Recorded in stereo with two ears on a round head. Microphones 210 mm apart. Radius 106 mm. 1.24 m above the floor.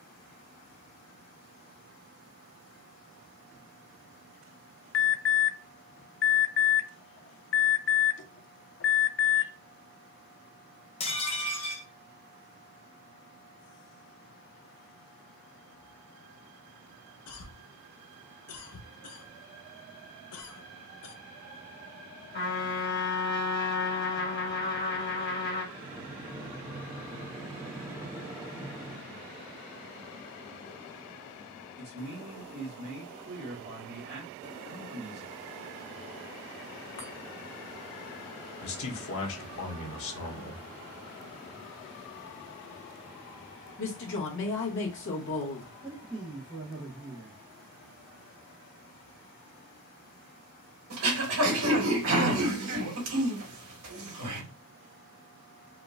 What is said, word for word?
Its meaning is made clear by the active companies. His teeth flashed upon me in a stumble. Mister John, may I make so bold? Let it be for another year.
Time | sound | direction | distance
4.9 | an alarm | 55° left (ahead or behind) | 0.5 m
11.0 | dishes clattering | 25° left (ahead or behind) | 0.9 m
17.3 | a cough | 65° left (ahead or behind) | 0.8 m
22.3 | a trumpet | 45° left (ahead or behind) | 1.5 m
25.7 | breathing | 10° right (ahead or behind) | 0.8 m
31.8 | a man speaking | 45° right (ahead or behind) | 2 m
37.0 | a chime | 50° left (ahead or behind) | 2.5 m
38.6 | a man speaking | 65° left (ahead or behind) | 1.2 m
43.8 | a woman speaking | 55° left (ahead or behind) | 1.7 m
45.8 | a man speaking | 10° right (ahead or behind) | 1.3 m
50.9 | throat clearing | 60° right (ahead or behind) | 2.5 m